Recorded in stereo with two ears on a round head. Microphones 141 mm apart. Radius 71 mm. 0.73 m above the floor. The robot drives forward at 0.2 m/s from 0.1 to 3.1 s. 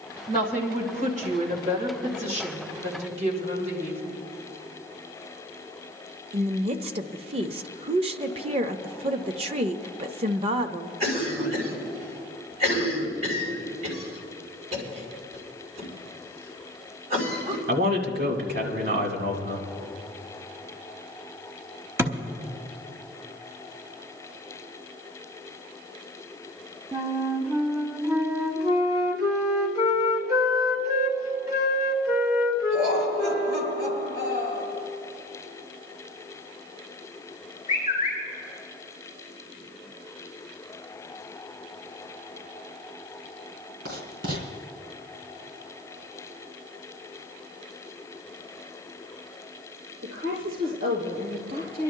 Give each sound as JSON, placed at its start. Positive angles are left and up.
{"t": 0.3, "sound": "a woman speaking", "side_deg": -55, "distance_m": 2.5}
{"t": 6.3, "sound": "a woman speaking", "side_deg": -40, "distance_m": 0.7}
{"t": 11.0, "sound": "a cough", "side_deg": -45, "distance_m": 5.0}
{"t": 17.7, "sound": "a man speaking", "side_deg": -65, "distance_m": 2.0}
{"t": 22.0, "sound": "a thud", "side_deg": -15, "distance_m": 1.0}
{"t": 26.9, "sound": "a flute", "side_deg": -25, "distance_m": 1.8}
{"t": 32.7, "sound": "laughter", "side_deg": -80, "distance_m": 4.5}
{"t": 37.7, "sound": "a bird", "side_deg": -30, "distance_m": 6.0}
{"t": 43.9, "sound": "writing", "side_deg": -80, "distance_m": 3.5}
{"t": 50.0, "sound": "a woman speaking", "side_deg": -70, "distance_m": 2.5}